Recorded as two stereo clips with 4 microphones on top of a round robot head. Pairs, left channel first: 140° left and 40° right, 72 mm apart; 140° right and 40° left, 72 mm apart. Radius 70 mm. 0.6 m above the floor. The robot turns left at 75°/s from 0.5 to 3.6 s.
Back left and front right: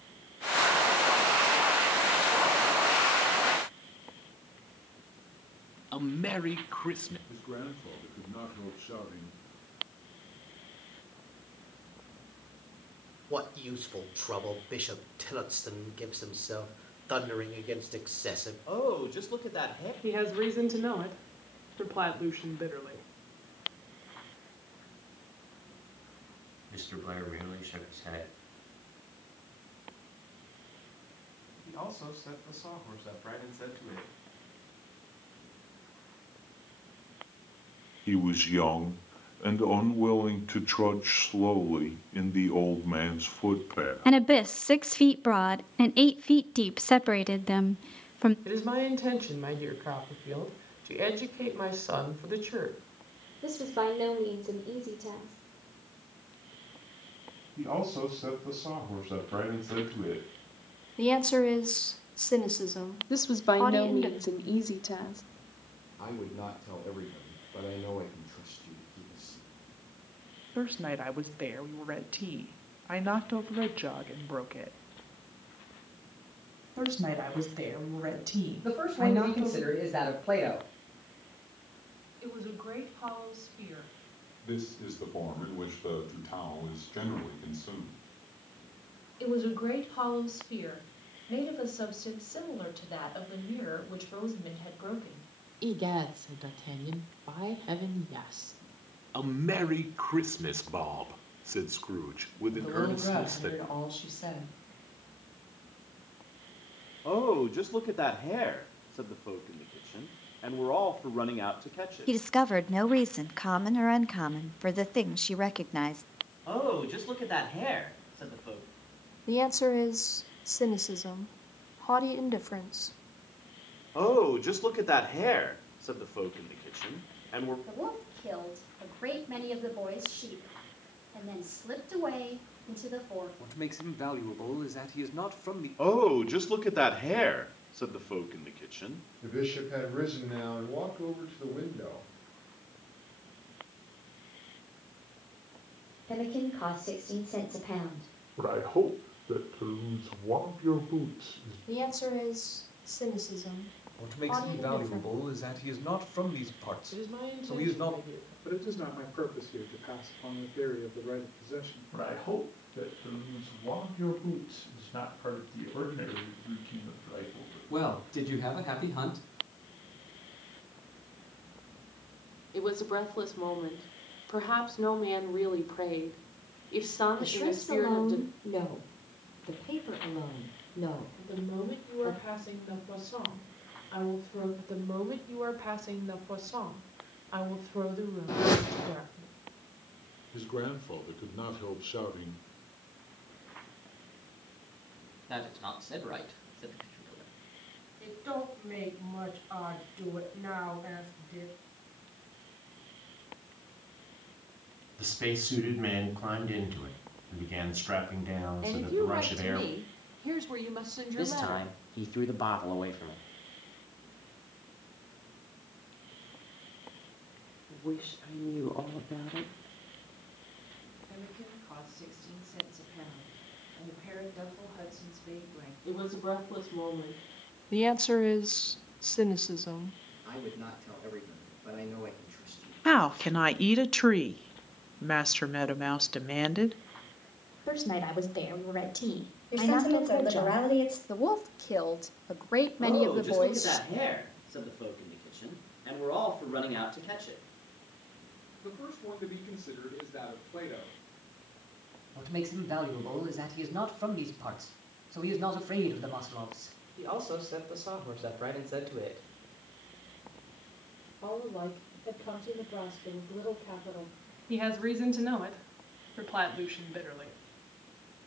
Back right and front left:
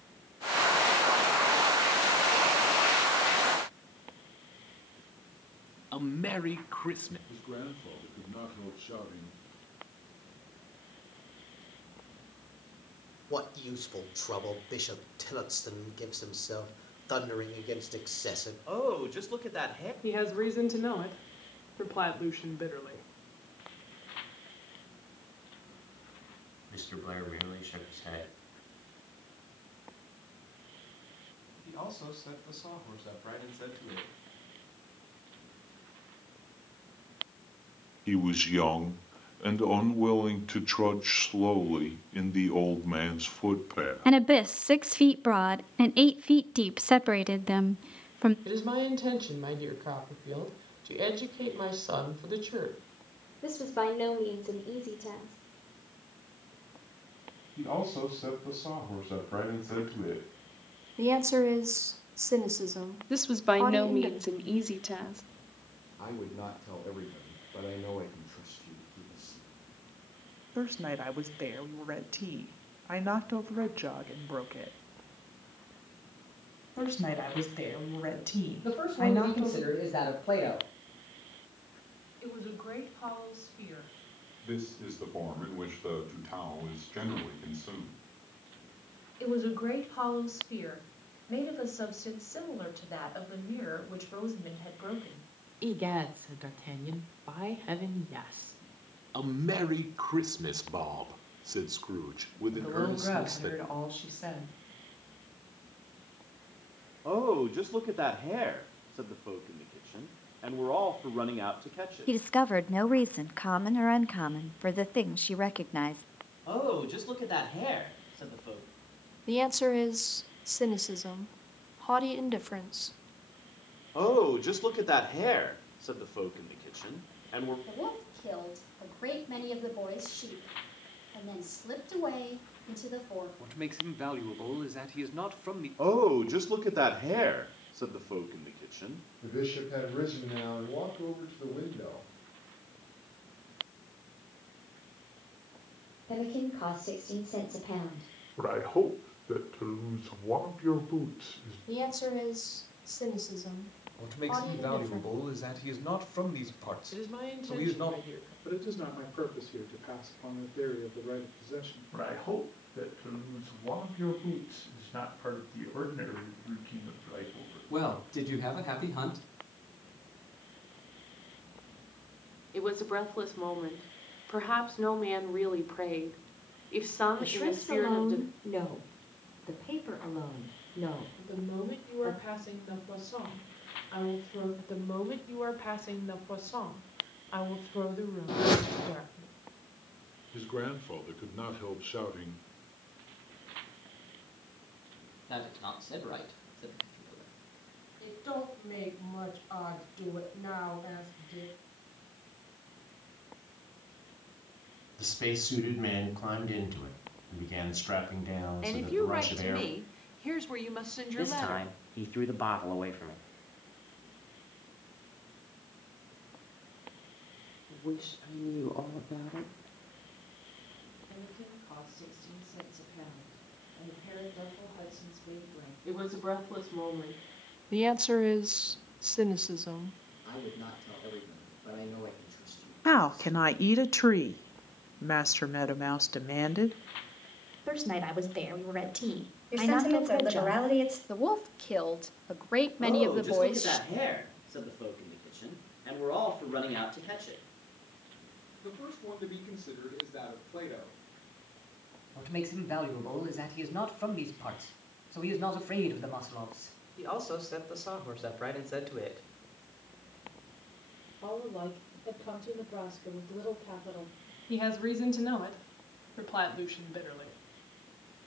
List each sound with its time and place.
5.9 s a man speaking: 170° right, 1.1 m
7.3 s a man speaking: 165° right, 5.5 m
13.3 s a man speaking: 110° right, 2.5 m
18.7 s a man speaking: 130° left, 3.5 m
20.0 s a woman speaking: 90° right, 1.6 m
26.7 s a man speaking: 95° right, 5 m
31.6 s a man speaking: 160° right, 5.5 m
38.1 s a man speaking: 145° left, 1.3 m
44.0 s a woman speaking: 85° left, 0.5 m
48.5 s a woman speaking: 20° left, 2.5 m
53.4 s a woman speaking: 80° right, 2 m
57.6 s a man speaking: 85° right, 4.5 m
61.0 s a woman speaking: 70° left, 1.4 m
63.1 s a woman speaking: 120° left, 1.3 m
66.0 s a man speaking: 175° left, 2.5 m
70.5 s a woman speaking: 10° left, 1.3 m
76.8 s a woman speaking: 85° right, 4.5 m
78.6 s a man speaking: 120° right, 4 m
82.2 s a woman speaking: 85° right, 4.5 m
84.4 s a man speaking: 120° left, 3.5 m
89.2 s a woman speaking: 165° left, 4.5 m
95.6 s a woman speaking: 25° right, 2.0 m
99.1 s a man speaking: 15° left, 1.6 m
102.5 s a woman speaking: 145° left, 5 m
107.0 s a man speaking: 100° left, 1.1 m
112.1 s a woman speaking: 150° right, 0.6 m
116.5 s a man speaking: 145° right, 5 m
119.3 s a woman speaking: 125° left, 0.9 m
124.0 s a man speaking: 170° right, 2 m
127.7 s a woman speaking: 105° right, 5.5 m
133.4 s a man speaking: 110° left, 1.8 m
135.8 s a man speaking: 60° left, 1.4 m
139.2 s a man speaking: 120° right, 4.5 m
146.1 s a woman speaking: 150° right, 3.5 m
148.4 s a man speaking: 65° right, 1.9 m
151.7 s a woman speaking: 175° right, 3.5 m
154.0 s a man speaking: 175° right, 2.5 m
156.9 s a woman speaking: 55° right, 2.5 m
158.4 s a man speaking: 170° right, 9.5 m
161.9 s a man speaking: 165° left, 5.5 m
167.7 s a man speaking: straight behind, 5 m
172.5 s a woman speaking: 150° left, 2.5 m
177.2 s a woman speaking: 150° left, 2.5 m
181.2 s a woman speaking: straight behind, 8.5 m
184.6 s a woman speaking: 85° right, 2.5 m
188.3 s a whoosh: 170° right, 4 m
190.3 s a man speaking: 145° left, 2 m
195.3 s a man speaking: 120° right, 5 m
198.0 s a woman speaking: 105° right, 7.5 m
205.0 s a man speaking: 100° right, 6.5 m
208.6 s a woman speaking: 60° right, 2 m
211.2 s a man speaking: 160° left, 1.4 m
217.7 s a woman speaking: 155° right, 1.3 m
221.1 s a woman speaking: 125° right, 6.5 m
225.8 s a woman speaking: 140° left, 5.5 m
227.7 s a woman speaking: 85° left, 0.8 m
230.2 s a man speaking: 115° right, 7.5 m
232.8 s a woman speaking: 135° right, 0.7 m
237.7 s a woman speaking: 115° left, 2.5 m
239.5 s a woman speaking: 125° left, 4.5 m
241.1 s a woman speaking: 145° left, 1.1 m
242.8 s a man speaking: 175° left, 8 m
248.6 s a man speaking: 160° right, 9 m
252.2 s a man speaking: 85° right, 4 m
257.0 s a man speaking: 60° right, 3 m
261.2 s a woman speaking: 175° right, 9 m
264.5 s a woman speaking: 110° right, 3.5 m